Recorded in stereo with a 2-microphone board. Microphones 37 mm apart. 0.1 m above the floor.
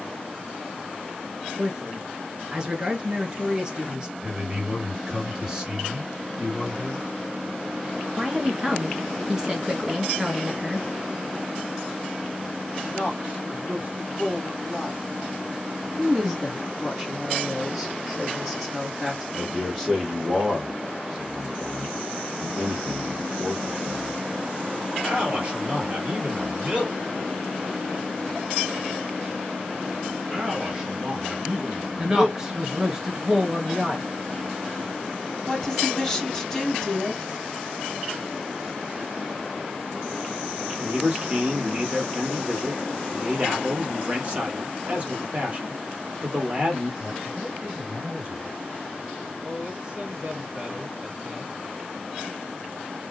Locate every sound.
1.6 s a man speaking: 25° right (ahead or behind), 1.3 m
4.2 s a man speaking: 15° right (ahead or behind), 2.5 m
8.2 s a woman speaking: 20° right (ahead or behind), 1.2 m
12.8 s a man speaking: 35° right (ahead or behind), 1.9 m
16.0 s a woman speaking: 10° right (ahead or behind), 1.9 m
19.3 s a man speaking: 10° right (ahead or behind), 2 m
25.0 s a man speaking: 30° right (ahead or behind), 2 m
30.3 s a man speaking: 15° right (ahead or behind), 1.4 m
32.0 s a man speaking: 20° right (ahead or behind), 1.1 m
35.5 s a woman speaking: centre (ahead or behind), 3 m
40.8 s a man speaking: 30° right (ahead or behind), 2.5 m
47.0 s a man speaking: 35° right (ahead or behind), 3 m
49.4 s a man speaking: 20° right (ahead or behind), 2 m